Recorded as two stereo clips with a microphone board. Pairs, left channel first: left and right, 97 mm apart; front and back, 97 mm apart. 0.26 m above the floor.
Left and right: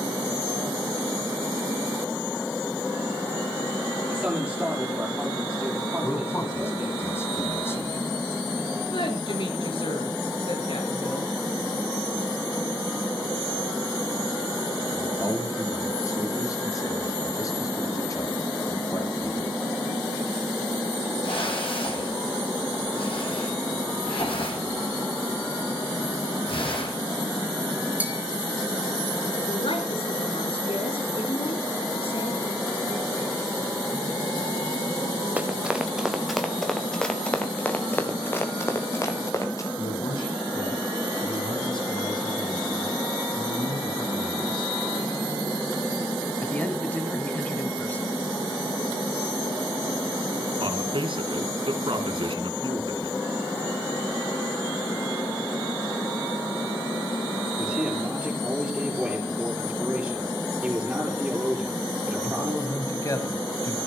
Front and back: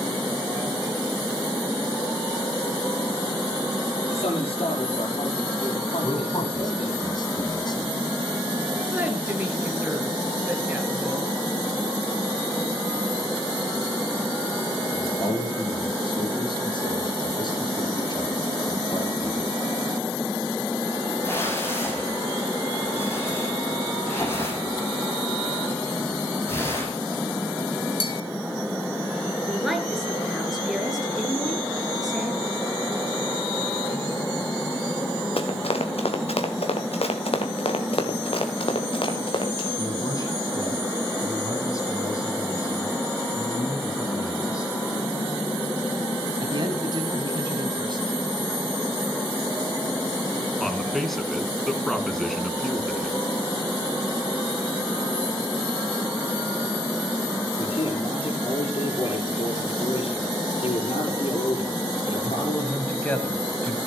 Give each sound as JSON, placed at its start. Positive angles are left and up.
{"t": 4.1, "sound": "a man speaking", "azimuth_deg": -10, "distance_m": 6.5}
{"t": 6.0, "sound": "a man speaking", "azimuth_deg": 30, "distance_m": 3.0}
{"t": 8.9, "sound": "a woman speaking", "azimuth_deg": 110, "distance_m": 5.0}
{"t": 14.9, "sound": "a man speaking", "azimuth_deg": 35, "distance_m": 4.5}
{"t": 21.2, "sound": "a whoosh", "azimuth_deg": 65, "distance_m": 6.5}
{"t": 28.0, "sound": "a bell", "azimuth_deg": -15, "distance_m": 4.0}
{"t": 29.5, "sound": "a woman speaking", "azimuth_deg": 90, "distance_m": 3.5}
{"t": 35.4, "sound": "running footsteps", "azimuth_deg": -15, "distance_m": 2.5}
{"t": 39.8, "sound": "a man speaking", "azimuth_deg": 55, "distance_m": 9.0}
{"t": 46.4, "sound": "a man speaking", "azimuth_deg": 160, "distance_m": 2.5}
{"t": 50.6, "sound": "a man speaking", "azimuth_deg": -85, "distance_m": 2.5}
{"t": 57.6, "sound": "a man speaking", "azimuth_deg": -10, "distance_m": 6.5}
{"t": 62.2, "sound": "a man speaking", "azimuth_deg": 65, "distance_m": 1.9}